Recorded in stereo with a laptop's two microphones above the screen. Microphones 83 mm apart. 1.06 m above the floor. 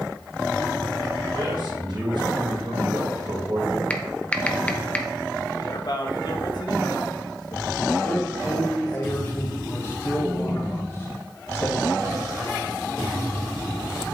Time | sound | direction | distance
1.3 | a man speaking | 75° right (ahead or behind) | 4.5 m
3.9 | typing on a keyboard | 15° left (ahead or behind) | 1.1 m
5.5 | a man speaking | 55° left (ahead or behind) | 1.5 m
8.0 | a man speaking | 30° left (ahead or behind) | 4 m